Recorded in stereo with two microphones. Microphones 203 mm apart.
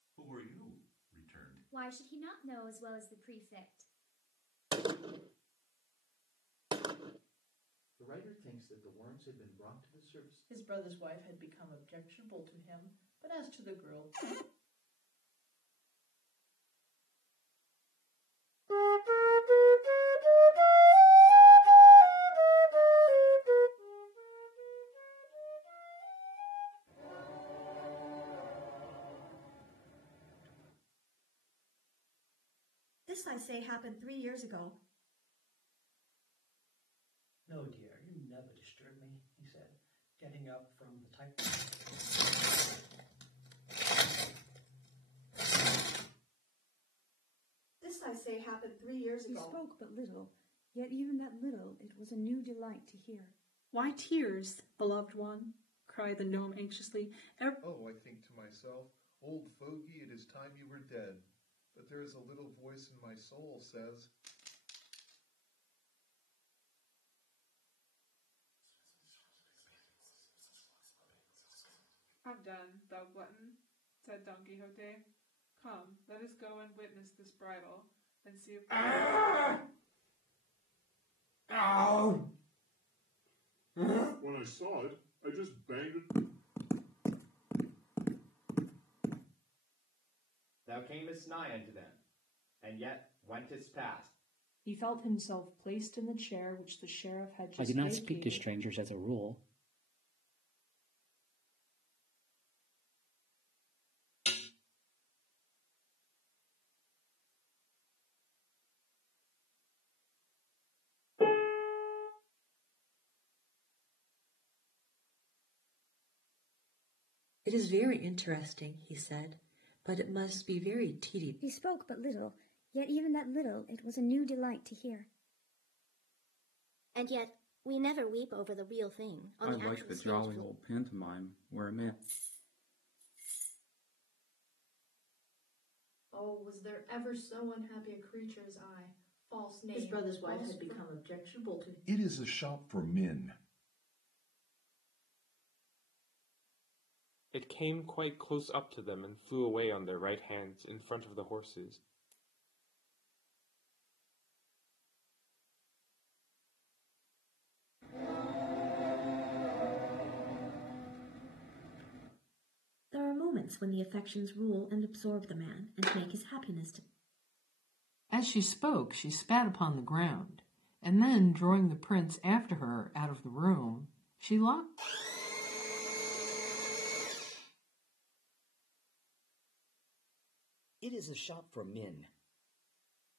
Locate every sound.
0.2 s a man speaking: 65° left (ahead or behind), 5.5 m
1.7 s a woman speaking: 60° left (ahead or behind), 2.5 m
4.7 s a gunshot: 25° right (ahead or behind), 0.5 m
8.0 s a man speaking: 90° left, 5.5 m
10.5 s a woman speaking: 50° right (ahead or behind), 3.5 m
14.1 s a cupboard door: 55° left (ahead or behind), 0.7 m
18.7 s a flute: 15° right (ahead or behind), 0.6 m
23.8 s a flute: 30° left (ahead or behind), 1.9 m
26.9 s singing: 75° left (ahead or behind), 6.5 m
33.1 s a woman speaking: 65° right (ahead or behind), 1.8 m
37.5 s a man speaking: 80° left, 6.5 m
41.4 s crumpling: 65° left (ahead or behind), 2 m
47.8 s a woman speaking: 85° left, 7.5 m
49.3 s a woman speaking: 50° left (ahead or behind), 1.6 m
53.7 s a woman speaking: 70° left (ahead or behind), 1.1 m
57.6 s a man speaking: 55° left (ahead or behind), 1.9 m
64.2 s a pop: 80° left, 3 m
68.6 s whispering: 85° left, 8 m
72.2 s a woman speaking: 80° left, 4 m
78.7 s a shout: 65° left (ahead or behind), 2 m
84.2 s a man speaking: 65° right (ahead or behind), 4 m
86.1 s tapping: 10° left (ahead or behind), 1.1 m
90.7 s a man speaking: 10° right (ahead or behind), 3.5 m
94.7 s a woman speaking: 45° left (ahead or behind), 1.7 m
97.6 s a man speaking: 35° right (ahead or behind), 0.7 m
104.2 s dishes clattering: 30° left (ahead or behind), 0.8 m
111.2 s a piano: 20° left (ahead or behind), 4 m
117.5 s a woman speaking: 55° right (ahead or behind), 1.0 m
121.4 s a woman speaking: 50° left (ahead or behind), 0.5 m
127.0 s a woman speaking: 60° right (ahead or behind), 0.5 m
129.4 s a man speaking: 75° left (ahead or behind), 0.8 m
132.0 s keys jangling: 85° left, 2.5 m
136.1 s a woman speaking: 75° left (ahead or behind), 5 m
139.7 s a woman speaking: 80° left, 4.5 m
141.9 s a man speaking: 35° left (ahead or behind), 1.0 m
147.3 s a man speaking: 25° left (ahead or behind), 0.6 m
152.1 s a ringtone: 30° left (ahead or behind), 2.5 m
157.8 s singing: 65° left (ahead or behind), 5.5 m
162.9 s a woman speaking: 80° right, 1.7 m
165.8 s a clap: 50° right (ahead or behind), 1.1 m
168.1 s a woman speaking: 25° left (ahead or behind), 1.0 m
174.8 s a blender: 20° left (ahead or behind), 3.5 m
180.8 s a man speaking: 30° left (ahead or behind), 0.8 m